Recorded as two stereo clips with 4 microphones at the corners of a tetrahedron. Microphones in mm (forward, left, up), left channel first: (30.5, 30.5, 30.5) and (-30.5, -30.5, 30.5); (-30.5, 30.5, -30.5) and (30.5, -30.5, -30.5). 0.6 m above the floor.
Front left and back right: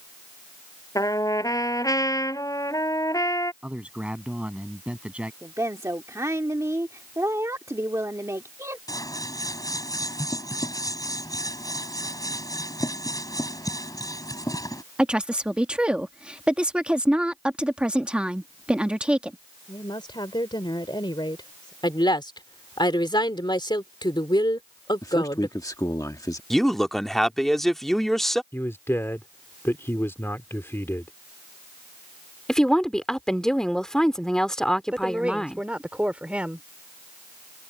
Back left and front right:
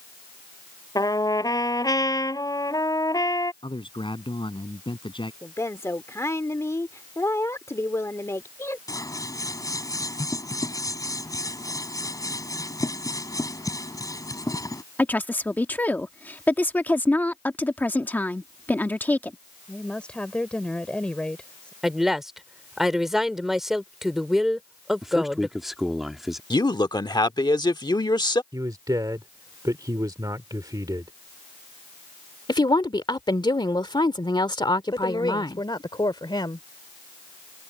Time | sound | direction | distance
0.9 | a trumpet | 90° left | ?
3.6 | a man speaking | 150° left | ?
5.4 | a woman speaking | straight behind | ?
8.9 | scissors | 90° left | ?
15.0 | a woman speaking | 165° left | ?
19.7 | a woman speaking | 60° left | ?
21.8 | a woman speaking | 40° left | ?
25.0 | a man speaking | 40° left | ?
26.5 | a man speaking | 130° left | ?
28.5 | a man speaking | 10° right | ?
32.5 | a woman speaking | 125° left | ?
34.9 | a woman speaking | 150° left | ?